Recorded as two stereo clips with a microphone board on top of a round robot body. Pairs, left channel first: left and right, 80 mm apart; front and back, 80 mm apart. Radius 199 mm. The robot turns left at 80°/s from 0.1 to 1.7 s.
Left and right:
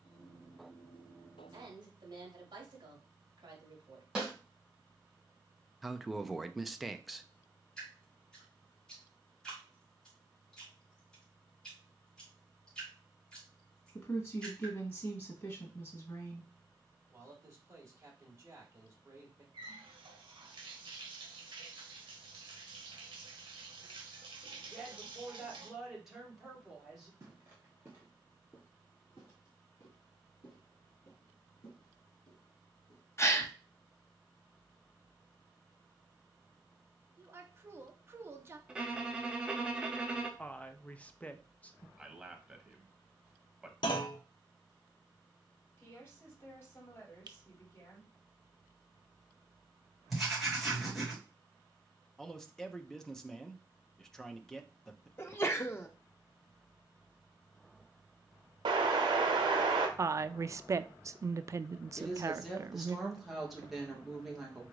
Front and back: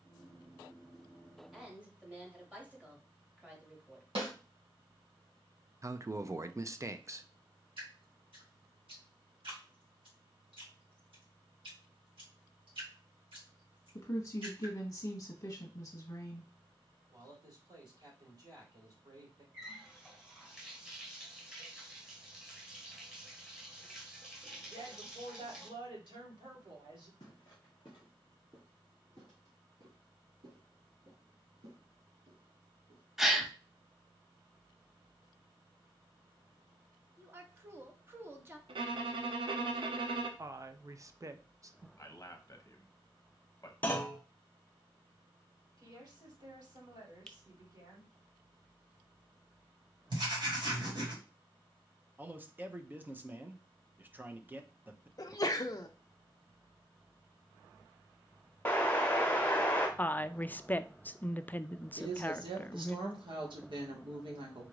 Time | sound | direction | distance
1.5 | a woman speaking | 95° right | 2 m
4.2 | a snare drum | 170° right | 2.5 m
5.8 | a man speaking | straight behind | 0.7 m
7.8 | dripping | 170° left | 2.5 m
13.9 | a woman speaking | 30° left | 1.2 m
17.1 | a man speaking | 145° right | 3.5 m
19.5 | a running tap | 100° right | 1.4 m
24.7 | a woman speaking | 175° right | 3 m
27.2 | footsteps | 40° right | 0.8 m
33.2 | a gasp | 95° left | 1.1 m
37.2 | a woman speaking | 135° right | 1.3 m
38.7 | a violin | 170° right | 0.6 m
40.4 | a woman speaking | 155° left | 0.7 m
42.0 | a man speaking | 15° right | 1.1 m
43.8 | a clunk | 70° left | 0.8 m
45.8 | a woman speaking | 145° left | 3 m
47.3 | a finger snap | 80° right | 0.8 m
50.1 | writing | straight behind | 3.5 m
52.2 | a man speaking | 165° left | 0.9 m
55.2 | a sneeze | 35° left | 0.6 m
58.6 | an explosion | 70° right | 0.7 m
60.0 | a woman speaking | 60° right | 0.5 m
62.0 | a woman speaking | straight behind | 1.7 m